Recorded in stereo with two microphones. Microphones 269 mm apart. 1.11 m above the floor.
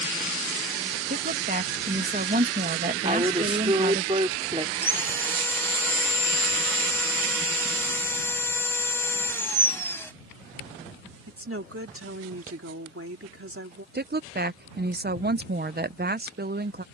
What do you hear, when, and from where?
1.1 s a woman speaking: 30° right (ahead or behind)
3.0 s a woman speaking: 20° right (ahead or behind)
4.8 s sawing: 10° left (ahead or behind)
11.3 s a woman speaking: 55° right (ahead or behind)
13.9 s a woman speaking: 40° right (ahead or behind)